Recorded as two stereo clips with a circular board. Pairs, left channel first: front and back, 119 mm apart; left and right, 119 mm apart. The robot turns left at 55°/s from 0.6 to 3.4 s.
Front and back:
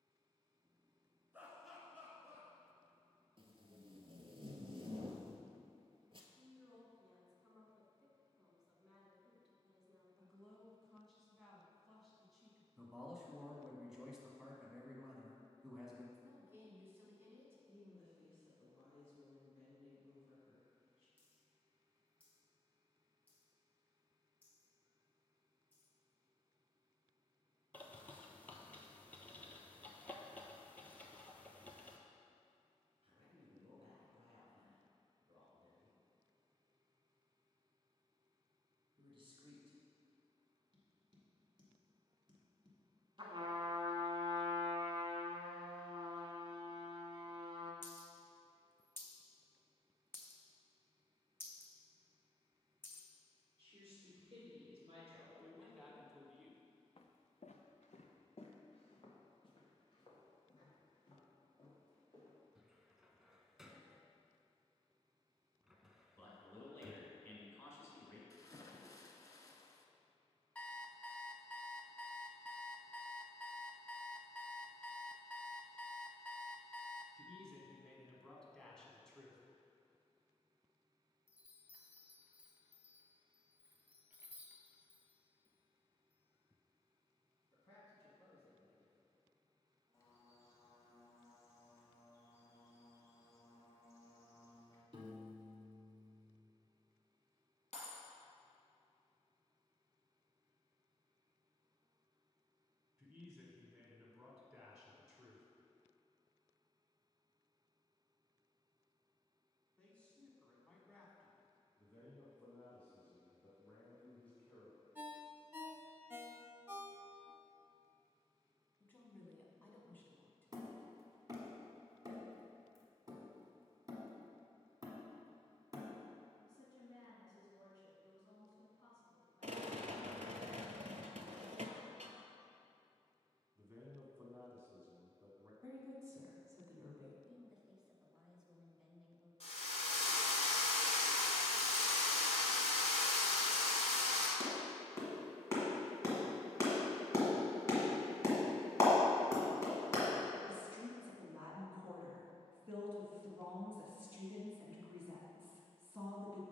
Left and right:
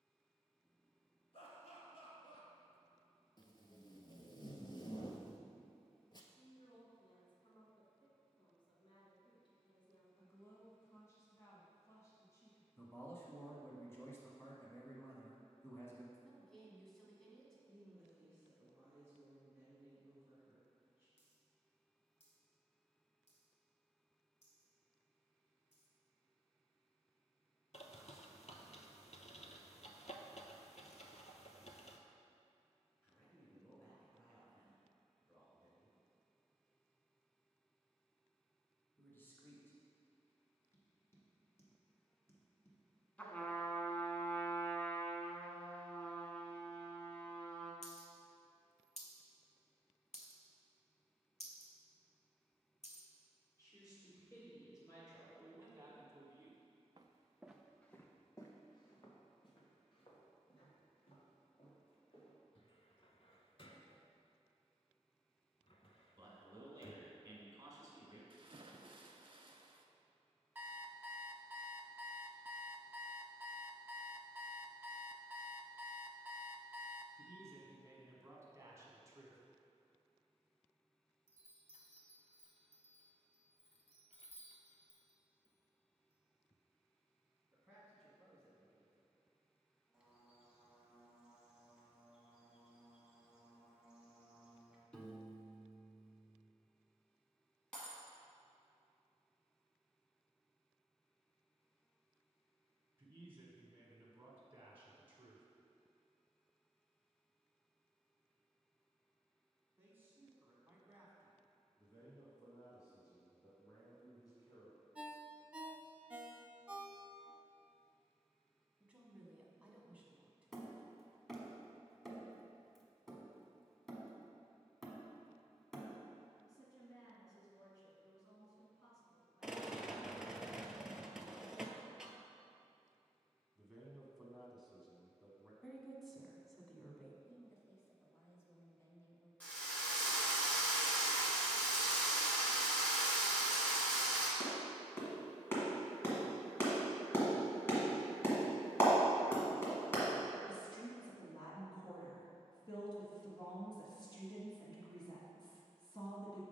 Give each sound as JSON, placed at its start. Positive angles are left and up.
{"t": 1.3, "sound": "laughter", "azimuth_deg": 110, "distance_m": 1.9}
{"t": 3.4, "sound": "tape being pulled", "azimuth_deg": 140, "distance_m": 0.7}
{"t": 6.3, "sound": "a woman speaking", "azimuth_deg": 95, "distance_m": 1.7}
{"t": 10.2, "sound": "a woman speaking", "azimuth_deg": 85, "distance_m": 1.1}
{"t": 12.8, "sound": "a man speaking", "azimuth_deg": 100, "distance_m": 1.2}
{"t": 16.1, "sound": "a woman speaking", "azimuth_deg": 170, "distance_m": 1.3}
{"t": 17.7, "sound": "a woman speaking", "azimuth_deg": -30, "distance_m": 1.7}
{"t": 21.2, "sound": "a dropped coin", "azimuth_deg": 75, "distance_m": 2.0}
{"t": 27.7, "sound": "a bird", "azimuth_deg": 75, "distance_m": 0.6}
{"t": 33.0, "sound": "a man speaking", "azimuth_deg": 160, "distance_m": 1.9}
{"t": 39.0, "sound": "a man speaking", "azimuth_deg": 160, "distance_m": 1.6}
{"t": 40.7, "sound": "tapping", "azimuth_deg": 150, "distance_m": 1.3}
{"t": 43.2, "sound": "a trumpet", "azimuth_deg": 165, "distance_m": 0.7}
{"t": 47.8, "sound": "a dropped coin", "azimuth_deg": 70, "distance_m": 0.7}
{"t": 53.6, "sound": "a woman speaking", "azimuth_deg": 150, "distance_m": 2.0}
{"t": 55.4, "sound": "a man speaking", "azimuth_deg": -95, "distance_m": 1.0}
{"t": 57.0, "sound": "footsteps", "azimuth_deg": -40, "distance_m": 0.6}
{"t": 62.5, "sound": "a cupboard door", "azimuth_deg": 95, "distance_m": 0.5}
{"t": 66.2, "sound": "a man speaking", "azimuth_deg": -55, "distance_m": 1.6}
{"t": 68.3, "sound": "a splash", "azimuth_deg": -55, "distance_m": 0.6}
{"t": 70.5, "sound": "an alarm clock", "azimuth_deg": -55, "distance_m": 0.5}
{"t": 77.2, "sound": "a man speaking", "azimuth_deg": -75, "distance_m": 1.1}
{"t": 81.3, "sound": "a chime", "azimuth_deg": 105, "distance_m": 0.7}
{"t": 87.5, "sound": "a man speaking", "azimuth_deg": 10, "distance_m": 1.4}
{"t": 89.9, "sound": "a bird", "azimuth_deg": -15, "distance_m": 1.2}
{"t": 94.9, "sound": "a piano", "azimuth_deg": 170, "distance_m": 1.1}
{"t": 97.7, "sound": "breaking glass", "azimuth_deg": 10, "distance_m": 2.0}
{"t": 103.0, "sound": "a man speaking", "azimuth_deg": -110, "distance_m": 1.2}
{"t": 109.8, "sound": "a man speaking", "azimuth_deg": -60, "distance_m": 1.2}
{"t": 111.8, "sound": "a man speaking", "azimuth_deg": 65, "distance_m": 1.4}
{"t": 115.0, "sound": "a ringtone", "azimuth_deg": -150, "distance_m": 0.5}
{"t": 118.8, "sound": "a woman speaking", "azimuth_deg": -35, "distance_m": 1.0}
{"t": 120.5, "sound": "hammering", "azimuth_deg": 175, "distance_m": 1.1}
{"t": 126.4, "sound": "a woman speaking", "azimuth_deg": 40, "distance_m": 2.0}
{"t": 129.4, "sound": "a rattle", "azimuth_deg": -175, "distance_m": 0.6}
{"t": 133.6, "sound": "a man speaking", "azimuth_deg": -175, "distance_m": 1.1}
{"t": 135.6, "sound": "a woman speaking", "azimuth_deg": 175, "distance_m": 1.0}
{"t": 137.2, "sound": "a woman speaking", "azimuth_deg": 105, "distance_m": 1.0}
{"t": 139.4, "sound": "a drill", "azimuth_deg": 15, "distance_m": 1.8}
{"t": 144.4, "sound": "a clap", "azimuth_deg": 40, "distance_m": 1.5}
{"t": 150.5, "sound": "a woman speaking", "azimuth_deg": 115, "distance_m": 1.8}